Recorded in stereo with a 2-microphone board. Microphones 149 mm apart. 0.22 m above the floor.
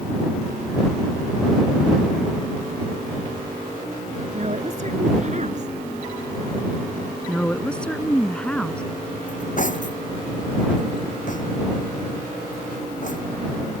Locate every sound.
4.3 s a woman speaking: 50° right (ahead or behind)
7.3 s a woman speaking: 5° left (ahead or behind)
9.3 s cutlery clinking: 60° left (ahead or behind)